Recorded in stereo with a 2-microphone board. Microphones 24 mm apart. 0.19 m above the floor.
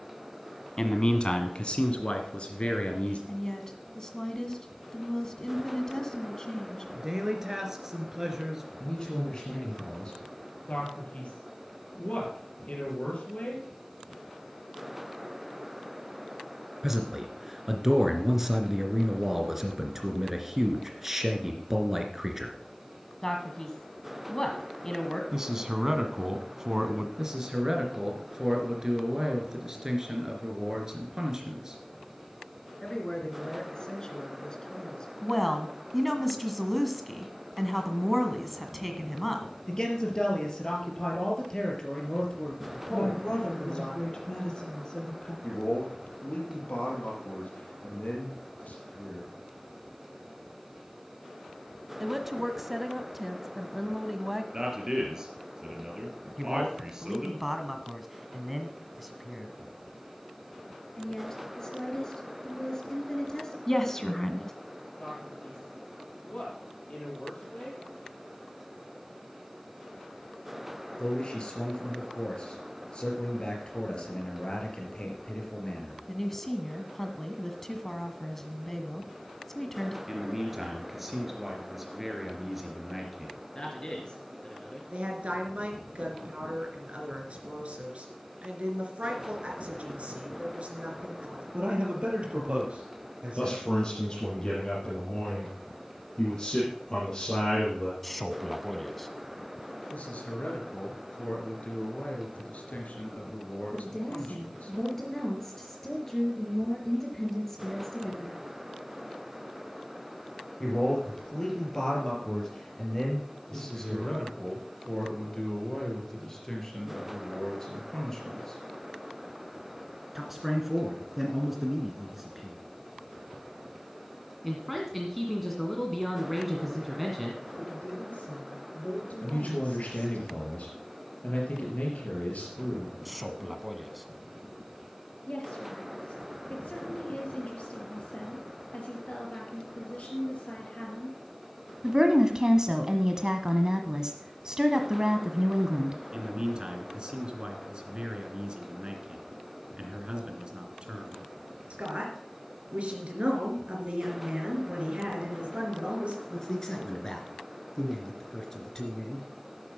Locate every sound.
0.8 s a man speaking: 30° left (ahead or behind), 1.4 m; by 3.2 s 55° left (ahead or behind), 3 m
3.3 s a woman speaking: 30° left (ahead or behind), 1.7 m
7.0 s a man speaking: 15° right (ahead or behind), 2.5 m
8.8 s a man speaking: 35° left (ahead or behind), 2.5 m
10.7 s a man speaking: 60° left (ahead or behind), 4 m
16.8 s a man speaking: 15° right (ahead or behind), 2 m
23.2 s a man speaking: 25° left (ahead or behind), 1.5 m
25.3 s a man speaking: 25° right (ahead or behind), 1.6 m
27.2 s a man speaking: 25° right (ahead or behind), 3 m
32.8 s a man speaking: 30° left (ahead or behind), 2.5 m
35.2 s a woman speaking: centre (ahead or behind), 1.8 m
39.7 s a man speaking: 25° left (ahead or behind), 4 m
42.9 s a woman speaking: 30° left (ahead or behind), 5 m
45.4 s a man speaking: 75° left (ahead or behind), 4.5 m
52.0 s a woman speaking: 5° right (ahead or behind), 1.0 m
54.5 s a man speaking: 25° right (ahead or behind), 2.5 m
56.4 s a man speaking: 5° right (ahead or behind), 1.5 m
61.0 s a woman speaking: 20° left (ahead or behind), 3 m
63.7 s a woman speaking: 15° left (ahead or behind), 1.3 m
65.0 s a man speaking: 45° left (ahead or behind), 6.5 m
71.0 s a man speaking: 35° left (ahead or behind), 4 m
76.1 s a woman speaking: 15° left (ahead or behind), 1.3 m
80.1 s a man speaking: 10° right (ahead or behind), 3 m
83.5 s a man speaking: 35° left (ahead or behind), 3.5 m
84.9 s a woman speaking: 55° right (ahead or behind), 3 m
91.5 s a man speaking: 55° right (ahead or behind), 4 m
93.4 s a man speaking: 25° left (ahead or behind), 5.5 m
98.0 s a man speaking: 5° left (ahead or behind), 1.3 m
99.9 s a man speaking: 65° left (ahead or behind), 4 m
103.7 s a woman speaking: 15° left (ahead or behind), 4.5 m
110.6 s a man speaking: 20° left (ahead or behind), 5.5 m
113.5 s a man speaking: 20° left (ahead or behind), 4 m
120.2 s a man speaking: 10° right (ahead or behind), 2.0 m
124.4 s a man speaking: 5° left (ahead or behind), 1.9 m
127.6 s a woman speaking: 75° left (ahead or behind), 6 m
129.2 s a man speaking: 70° left (ahead or behind), 5 m
133.1 s a man speaking: centre (ahead or behind), 1.4 m
135.3 s a woman speaking: 60° left (ahead or behind), 4 m
141.8 s a woman speaking: 30° right (ahead or behind), 1.1 m
146.1 s a man speaking: 35° right (ahead or behind), 2.5 m
151.7 s a woman speaking: 55° right (ahead or behind), 4 m
156.3 s a man speaking: 20° left (ahead or behind), 3 m